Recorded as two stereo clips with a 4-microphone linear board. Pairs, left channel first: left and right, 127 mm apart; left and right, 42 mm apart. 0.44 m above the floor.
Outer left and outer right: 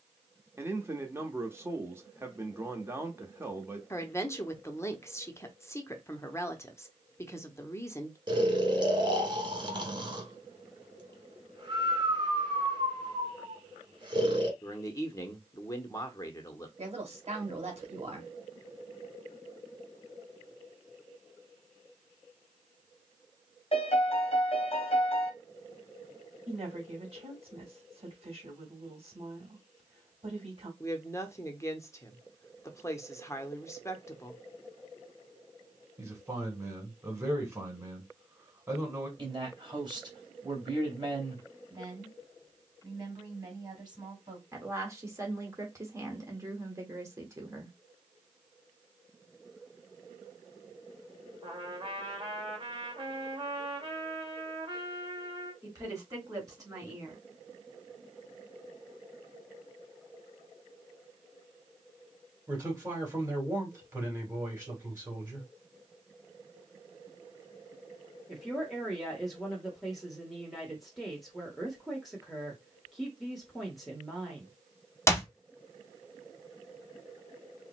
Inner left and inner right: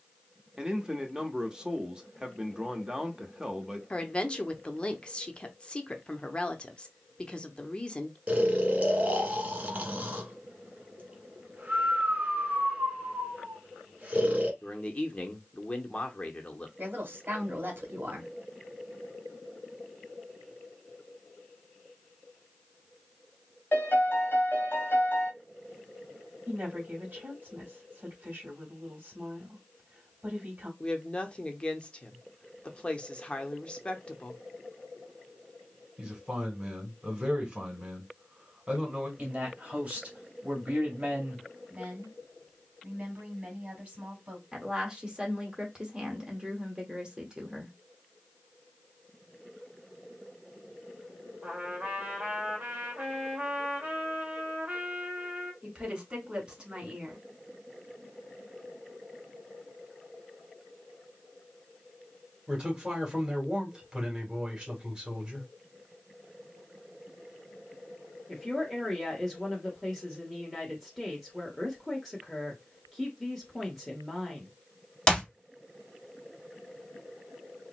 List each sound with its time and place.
0.6 s a man speaking: 20° right (ahead or behind), 0.9 m
3.9 s a woman speaking: 20° left (ahead or behind), 0.7 m
8.3 s snoring: 40° right (ahead or behind), 1.3 m
14.6 s a man speaking: 25° left (ahead or behind), 0.8 m
16.8 s a woman speaking: 55° right (ahead or behind), 2.0 m
23.7 s a piano: 50° left (ahead or behind), 1.5 m
26.5 s a woman speaking: 55° right (ahead or behind), 2.5 m
30.8 s a woman speaking: 25° left (ahead or behind), 0.7 m
36.0 s a man speaking: 20° right (ahead or behind), 2 m
39.2 s a man speaking: 35° right (ahead or behind), 2.5 m
41.7 s a woman speaking: 35° right (ahead or behind), 2.5 m
44.5 s a woman speaking: 25° right (ahead or behind), 1.5 m
51.4 s a trumpet: 40° right (ahead or behind), 1.6 m
55.6 s a woman speaking: 30° right (ahead or behind), 2.5 m
62.5 s a man speaking: 25° right (ahead or behind), 2.5 m
68.3 s a woman speaking: centre (ahead or behind), 1.1 m
75.1 s a clap: 20° left (ahead or behind), 1.2 m